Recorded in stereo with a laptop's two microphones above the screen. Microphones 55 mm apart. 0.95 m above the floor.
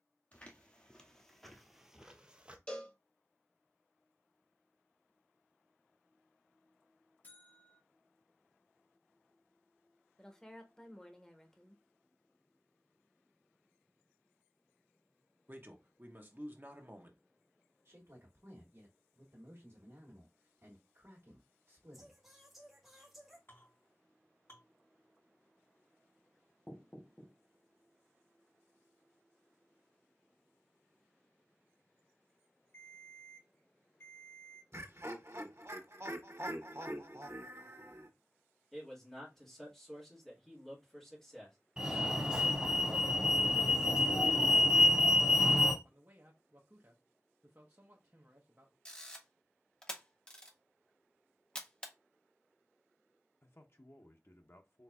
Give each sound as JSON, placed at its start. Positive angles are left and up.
{"t": 0.3, "sound": "footsteps", "side_deg": 30, "distance_m": 1.2}
{"t": 2.7, "sound": "a cowbell", "side_deg": 20, "distance_m": 1.2}
{"t": 7.2, "sound": "a buzzer", "side_deg": 35, "distance_m": 0.9}
{"t": 10.2, "sound": "a woman speaking", "side_deg": 10, "distance_m": 0.8}
{"t": 15.5, "sound": "a man speaking", "side_deg": -45, "distance_m": 0.9}
{"t": 17.9, "sound": "a man speaking", "side_deg": -60, "distance_m": 1.4}
{"t": 21.9, "sound": "singing", "side_deg": -5, "distance_m": 1.7}
{"t": 23.5, "sound": "a clink", "side_deg": 55, "distance_m": 3.0}
{"t": 26.7, "sound": "knocking", "side_deg": 15, "distance_m": 0.8}
{"t": 32.7, "sound": "a ringtone", "side_deg": 55, "distance_m": 3.0}
{"t": 34.7, "sound": "laughter", "side_deg": -60, "distance_m": 0.8}
{"t": 38.7, "sound": "a man speaking", "side_deg": 10, "distance_m": 1.8}
{"t": 41.8, "sound": "a fire alarm", "side_deg": -15, "distance_m": 1.3}
{"t": 45.8, "sound": "a man speaking", "side_deg": -45, "distance_m": 0.6}
{"t": 48.9, "sound": "a camera shutter", "side_deg": 15, "distance_m": 0.6}
{"t": 53.4, "sound": "a man speaking", "side_deg": 55, "distance_m": 0.6}